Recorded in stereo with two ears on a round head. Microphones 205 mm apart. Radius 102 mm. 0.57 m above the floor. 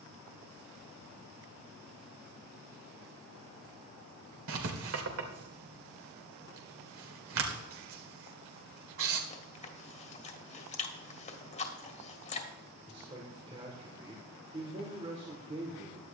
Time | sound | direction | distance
4.5 | writing | 65° right (ahead or behind) | 2 m
9.3 | chewing | 30° left (ahead or behind) | 1.8 m
12.9 | a man speaking | 25° right (ahead or behind) | 2.5 m